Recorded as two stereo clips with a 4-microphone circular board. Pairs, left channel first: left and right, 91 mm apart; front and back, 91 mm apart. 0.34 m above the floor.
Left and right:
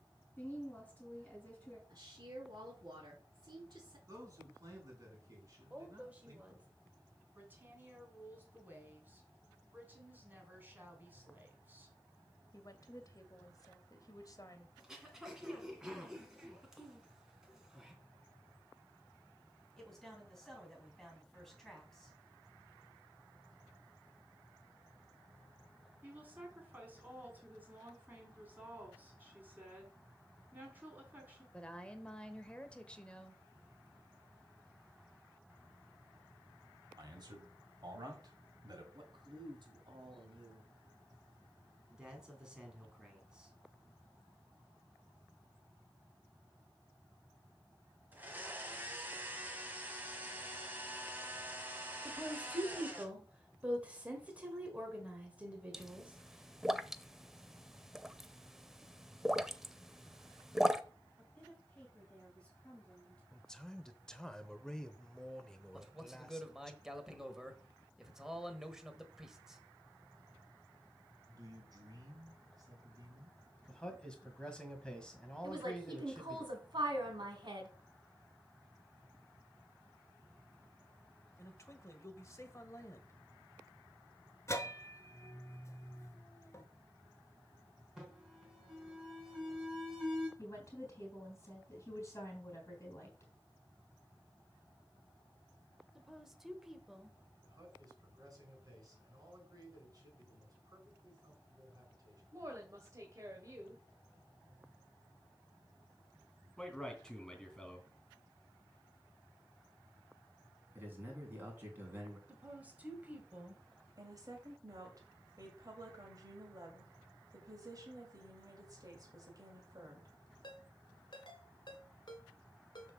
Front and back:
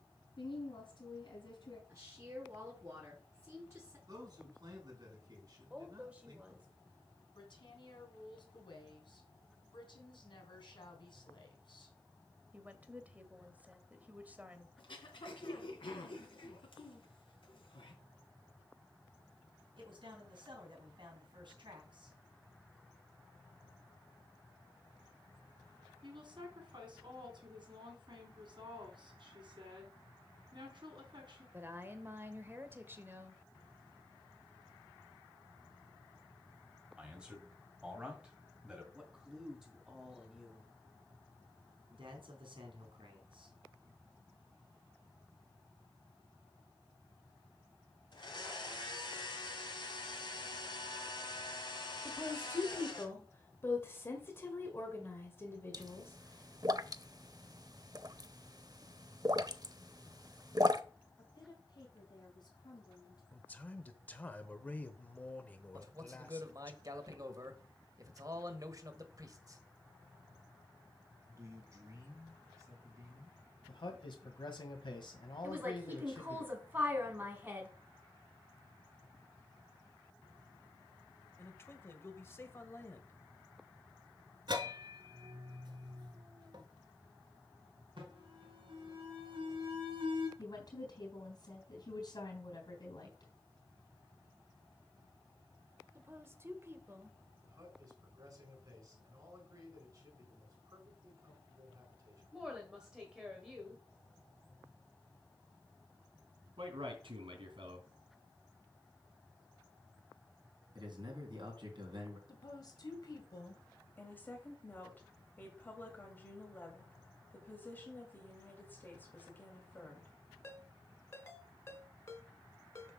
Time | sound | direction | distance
0.4 | a woman speaking | 20° left | 2.5 m
1.9 | a woman speaking | 130° right | 3 m
4.1 | a man speaking | 140° right | 4 m
5.7 | a woman speaking | 130° right | 1.4 m
7.3 | a woman speaking | 20° right | 3 m
12.5 | a woman speaking | 115° left | 1.1 m
14.8 | throat clearing | 5° right | 2 m
19.8 | a man speaking | 175° left | 3 m
26.0 | a woman speaking | 155° right | 3.5 m
31.5 | a woman speaking | 155° left | 1.0 m
37.0 | a man speaking | 105° right | 2.5 m
38.9 | a man speaking | 100° right | 2 m
41.9 | a man speaking | 170° right | 2.5 m
48.1 | a blender | 20° right | 1.7 m
52.0 | a woman speaking | 30° right | 1.5 m
55.7 | a pop | 175° right | 0.6 m
61.2 | a woman speaking | 20° left | 2.5 m
63.3 | a man speaking | 25° left | 0.8 m
65.7 | a man speaking | 170° right | 1.3 m
71.2 | a man speaking | 130° right | 4 m
73.7 | a man speaking | 10° left | 1.7 m
75.4 | a woman speaking | 115° right | 2.5 m
81.4 | a man speaking | 50° left | 1.1 m
84.5 | a bell | 145° left | 0.9 m
88.0 | an alarm | 170° right | 3 m
90.4 | a woman speaking | 35° left | 3.5 m
96.0 | a woman speaking | 170° right | 1.0 m
97.4 | a man speaking | 135° right | 4 m
102.3 | a woman speaking | 105° right | 1.6 m
106.6 | a man speaking | 175° left | 3 m
110.8 | a man speaking | 155° right | 3 m
112.3 | a woman speaking | 20° right | 2 m
114.0 | a woman speaking | 60° right | 2 m
120.4 | a ringtone | 60° left | 1.7 m